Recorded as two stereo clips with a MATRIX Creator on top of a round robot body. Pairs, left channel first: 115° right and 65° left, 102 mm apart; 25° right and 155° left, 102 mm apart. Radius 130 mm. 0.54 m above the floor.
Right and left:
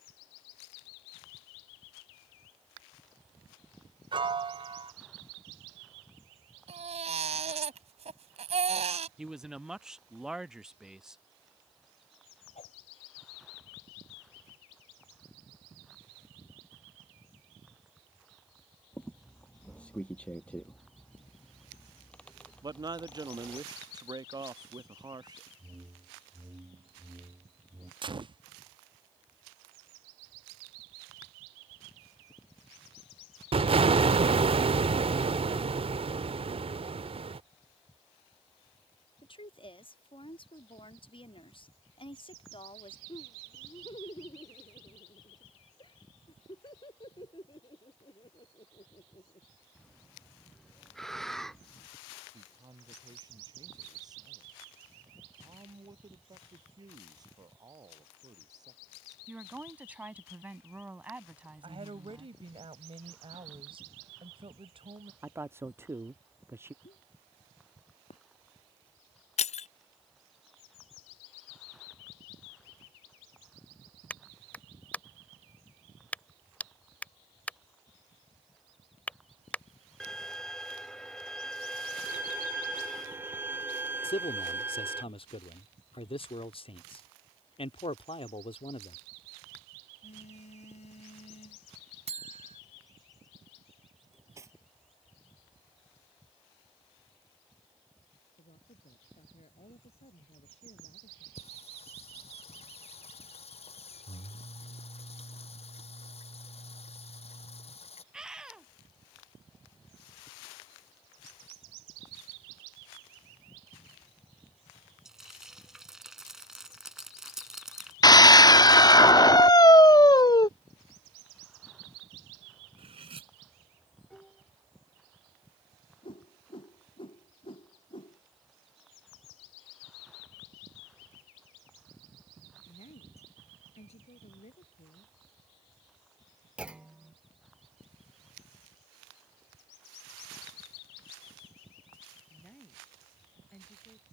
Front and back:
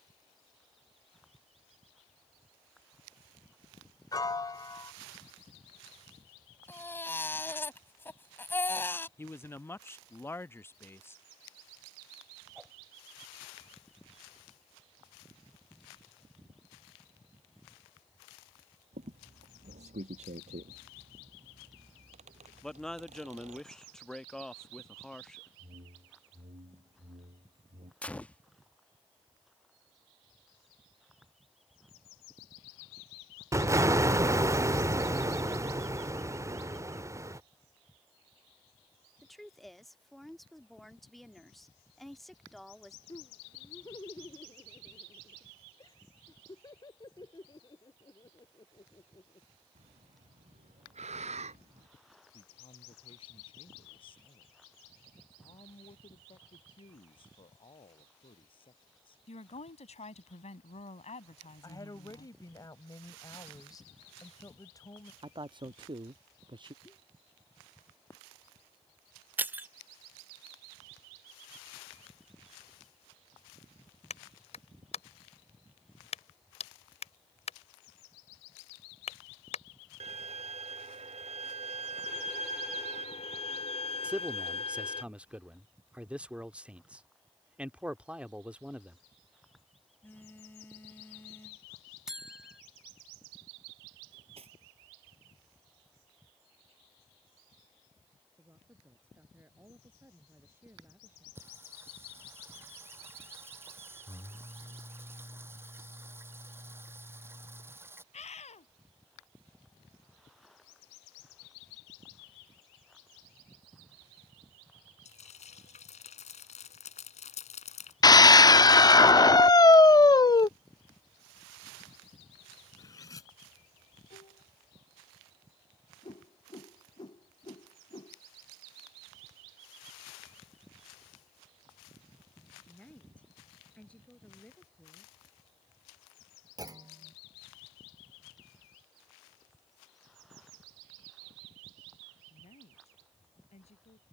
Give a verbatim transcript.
He was in a much larger space. Squeaky tail too. But neither gentleman wished to break off with a harsh. The truth is, Florence was born to be a nurse, and a sick doll was... Convocation chamber was silent. Calm wicked effective cues for all of thirty seconds. You are going to try to prevent rural advertising. I had already been out many hours and felt the torment. I thought so too, but she... Civil men, says Thomas Goodwin, are this world's saints, and poor Pliable was one of them. The Rockford Witch got her all of a sudden by the sheer lavishness. And to build a river pool. Nice. And to build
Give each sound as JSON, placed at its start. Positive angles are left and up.
{"t": 4.1, "sound": "a piano", "azimuth_deg": 30}
{"t": 6.7, "sound": "a baby crying", "azimuth_deg": 50}
{"t": 9.2, "sound": "a man speaking", "azimuth_deg": -10}
{"t": 12.6, "sound": "a whoosh", "azimuth_deg": -120}
{"t": 18.9, "sound": "a squeak", "azimuth_deg": 170}
{"t": 22.6, "sound": "a man speaking", "azimuth_deg": 60}
{"t": 25.6, "sound": "a whoosh", "azimuth_deg": 140}
{"t": 28.0, "sound": "a gunshot", "azimuth_deg": 55}
{"t": 33.5, "sound": "an explosion", "azimuth_deg": 95}
{"t": 39.2, "sound": "a woman speaking", "azimuth_deg": -110}
{"t": 43.1, "sound": "laughter", "azimuth_deg": -75}
{"t": 49.8, "sound": "breathing", "azimuth_deg": 160}
{"t": 52.3, "sound": "a man speaking", "azimuth_deg": 15}
{"t": 59.3, "sound": "a woman speaking", "azimuth_deg": -10}
{"t": 61.6, "sound": "a woman speaking", "azimuth_deg": 35}
{"t": 65.2, "sound": "a man speaking", "azimuth_deg": 130}
{"t": 66.8, "sound": "a pop", "azimuth_deg": -90}
{"t": 69.4, "sound": "breaking glass", "azimuth_deg": -130}
{"t": 74.1, "sound": "a clap", "azimuth_deg": -35}
{"t": 80.0, "sound": "a violin", "azimuth_deg": 165}
{"t": 82.1, "sound": "a violin", "azimuth_deg": 0}
{"t": 84.0, "sound": "a man speaking", "azimuth_deg": -125}
{"t": 90.0, "sound": "a phone buzzing", "azimuth_deg": -95}
{"t": 92.1, "sound": "a buzzer", "azimuth_deg": 75}
{"t": 94.1, "sound": "cutlery clinking", "azimuth_deg": 130}
{"t": 98.4, "sound": "a woman speaking", "azimuth_deg": -130}
{"t": 101.3, "sound": "singing", "azimuth_deg": -135}
{"t": 108.1, "sound": "a scream", "azimuth_deg": -15}
{"t": 115.0, "sound": "frying", "azimuth_deg": -20}
{"t": 118.0, "sound": "a scream", "azimuth_deg": -70}
{"t": 122.8, "sound": "cutlery clinking", "azimuth_deg": 35}
{"t": 124.1, "sound": "dishes clattering", "azimuth_deg": -35}
{"t": 126.0, "sound": "a whoosh", "azimuth_deg": -70}
{"t": 132.6, "sound": "a woman speaking", "azimuth_deg": -100}
{"t": 136.6, "sound": "a clunk", "azimuth_deg": 140}
{"t": 142.3, "sound": "a woman speaking", "azimuth_deg": -35}